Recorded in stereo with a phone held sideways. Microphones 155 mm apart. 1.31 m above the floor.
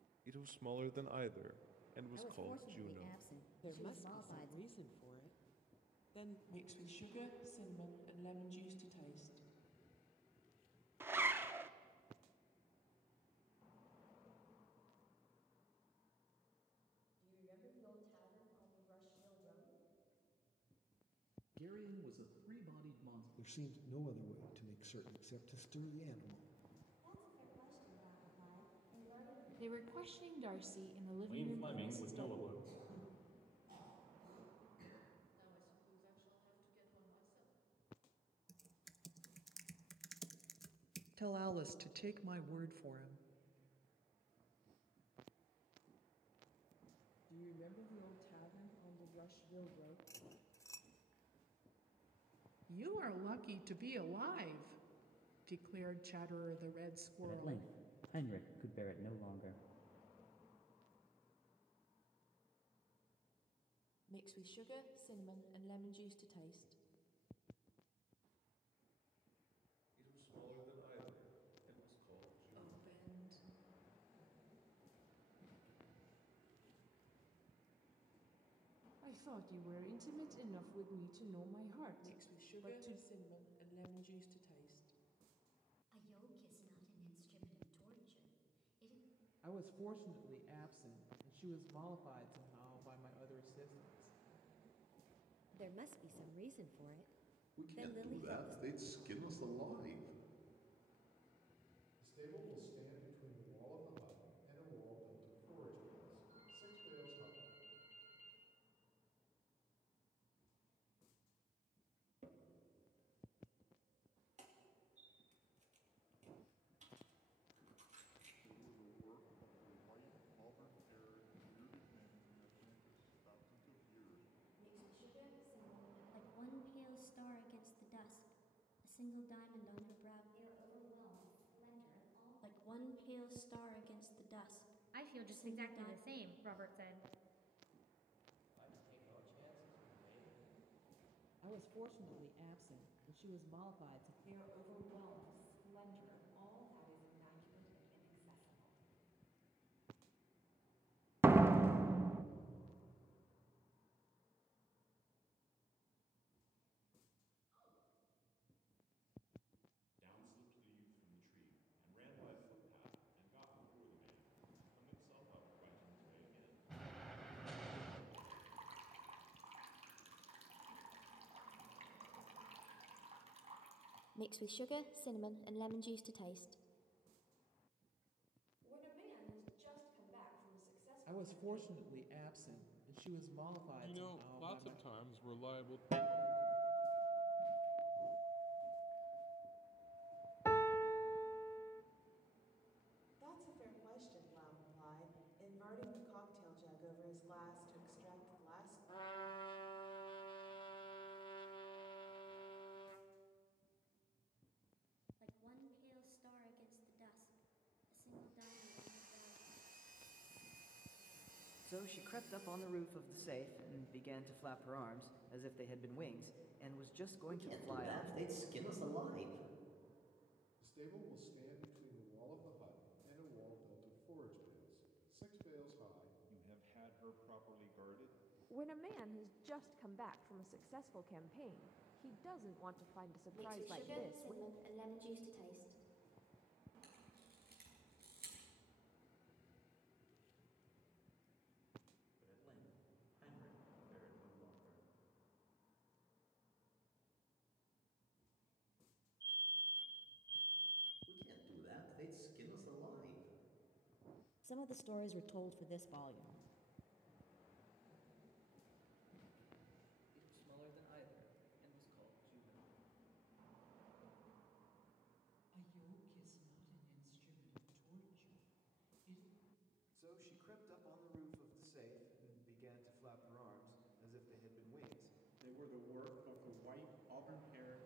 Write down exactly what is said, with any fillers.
It was smaller than either, and was, was called Juno. There she must be some reason for it. Then mix with sugar, cinnamon, and lemon juice to taste. Carrion was a three-bodied monster. There seems no other way to make certain except to stir the animal. That's a fair question, Raphael. They were questioning Darcy in the living room. Fleming with Delaware. Now I suppose I shall have to get one myself. Tell Alice to take my word for him. Do you remember the old tavern on the Rushville Road? You are lucky to be alive, declared Chatterer the Red Squirrel. At length, Heinrich could bear it no longer. Mix with sugar, cinnamon, and lemon juice to taste. It was smaller than either, and was called Juno. Opened. I thought you were intimate enough with me to know my heart. Mix with sugar, to cinnamon, and lemon juice to taste. A yoke is not an instrument of torture. It is... I was fortunately absent, and she was mollified somehow by my other assistants. There must be some reason for it. We can't do that. They'd skin us alive. The stable will stand between the wall of the hut and a wall built of forage beds, six bales high. The dusk, a single diamond on her brow. They are overwhelmed, splendor, all like one pale star against the dusk. I feel just exactly the same, Robert said. I take no chances with me. I was fortunately absent, and she was mollified to they are overwhelmed, splendor, all that is immaculate and inaccessible. Mix with sugar, cinnamon, and lemon juice to taste. When a man has just come back from a successful... I was fortunately absent, and she was mollified. You know, lots of times we're liable... That's a fair question, Lau replied, inverting the cocktail jug over his glass to extract the glass... One pale star against the dusk, a single diamond on the ground. So she crept up on the roof of the safe and began to flap her arms as if they had been wings, and was just going to fly off. They'd skin us alive. The stable will stand between the wall of the hut and a wall built of forage bales, six bales high. You have had her properly guarded? When a man has just come back from a successful campaign, he doesn't want to find a surprise like sugar, this. Cinnamon, and lemon juice to taste. But at length, Heinrich could bear it no longer. We can't do that. They'd skin us alive. Some of the stories were told for this volume. It was smaller than either. A yoke is not an instrument of torture. It... So she crept up on the roof of the safe and began to flap her arms as if they had been wings. They were the work of the white, auburn-haired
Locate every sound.
0.3 s a man speaking: 60° right (ahead or behind), 0.5 m
2.1 s a woman speaking: 65° left (ahead or behind), 0.9 m
3.6 s a woman speaking: 35° left (ahead or behind), 0.9 m
6.5 s a woman speaking: 45° left (ahead or behind), 2.5 m
11.0 s a zipper: 15° right (ahead or behind), 0.8 m
17.2 s a woman speaking: centre (ahead or behind), 5.5 m
21.6 s a man speaking: 75° right (ahead or behind), 1.2 m
23.4 s a man speaking: 45° left (ahead or behind), 0.9 m
27.0 s a woman speaking: 35° right (ahead or behind), 9.5 m
29.6 s a woman speaking: 40° right (ahead or behind), 1.4 m
31.3 s a man speaking: 35° left (ahead or behind), 2.5 m
32.6 s throat clearing: 70° right (ahead or behind), 9.5 m
35.4 s a woman speaking: 75° right (ahead or behind), 5.5 m
38.5 s typing on a keyboard: centre (ahead or behind), 0.6 m
41.2 s a woman speaking: 80° right, 0.9 m
47.3 s a woman speaking: 80° left, 1.0 m
50.1 s cutlery clinking: 20° left (ahead or behind), 0.6 m
52.7 s a woman speaking: 80° right, 1.0 m
57.2 s a man speaking: 55° left (ahead or behind), 0.8 m
64.1 s a woman speaking: 30° left (ahead or behind), 1.5 m
70.0 s a man speaking: 90° right, 4.5 m
72.5 s a woman speaking: 80° right, 3.5 m
79.0 s a woman speaking: 25° right (ahead or behind), 1.3 m
82.0 s a woman speaking: 60° left (ahead or behind), 1.9 m
85.9 s a woman speaking: centre (ahead or behind), 5.5 m
89.4 s a woman speaking: 10° right (ahead or behind), 1.3 m
95.6 s a woman speaking: 55° right (ahead or behind), 0.8 m
97.6 s a man speaking: 85° right, 2.5 m
102.0 s a man speaking: 35° right (ahead or behind), 8 m
106.3 s a ringtone: 55° right (ahead or behind), 8 m
112.2 s a crack: 50° right (ahead or behind), 2.5 m
118.4 s a man speaking: 25° left (ahead or behind), 2.5 m
124.6 s a woman speaking: 40° right (ahead or behind), 6 m
126.1 s a woman speaking: 55° left (ahead or behind), 2 m
130.3 s a woman speaking: 60° right (ahead or behind), 6 m
132.4 s a woman speaking: 30° left (ahead or behind), 2 m
134.9 s a woman speaking: 85° right, 1.4 m
138.5 s a man speaking: 35° right (ahead or behind), 7.5 m
141.4 s a woman speaking: 45° right (ahead or behind), 1.0 m
144.2 s a woman speaking: 40° right (ahead or behind), 6 m
151.2 s a door slam: 15° right (ahead or behind), 0.8 m
157.5 s a woman speaking: 10° right (ahead or behind), 8 m
160.0 s a man speaking: 55° right (ahead or behind), 5 m
166.7 s an explosion: centre (ahead or behind), 2 m
168.1 s dripping: 45° right (ahead or behind), 3 m
174.2 s a woman speaking: 30° left (ahead or behind), 0.6 m
178.6 s a woman speaking: 45° right (ahead or behind), 5.5 m
181.1 s a woman speaking: 60° right (ahead or behind), 1.4 m
183.8 s a man speaking: 40° left (ahead or behind), 0.5 m
185.9 s a guitar: 50° right (ahead or behind), 0.8 m
190.4 s a piano: 15° left (ahead or behind), 0.7 m
193.2 s a woman speaking: centre (ahead or behind), 5 m
198.9 s a trumpet: 30° left (ahead or behind), 1.3 m
205.2 s a woman speaking: 70° right (ahead or behind), 2.5 m
208.4 s sawing: 65° right (ahead or behind), 2.5 m
211.7 s a man speaking: 10° left (ahead or behind), 1.4 m
217.3 s a man speaking: 45° right (ahead or behind), 4 m
220.6 s a man speaking: 40° right (ahead or behind), 3.5 m
226.3 s a man speaking: 45° right (ahead or behind), 1.7 m
228.5 s a woman speaking: centre (ahead or behind), 0.5 m
233.3 s a woman speaking: 10° right (ahead or behind), 3.5 m
236.8 s a camera shutter: 85° right, 5.5 m
242.2 s a man speaking: 5° right (ahead or behind), 5 m
249.2 s a fire alarm: 20° right (ahead or behind), 8 m
251.1 s a man speaking: 90° right, 4 m
254.4 s a woman speaking: 50° left (ahead or behind), 0.8 m
260.1 s a man speaking: 65° right (ahead or behind), 2.5 m
265.5 s a woman speaking: 45° right (ahead or behind), 5.5 m
269.9 s a man speaking: 15° right (ahead or behind), 3.5 m
275.4 s a man speaking: 85° right, 3 m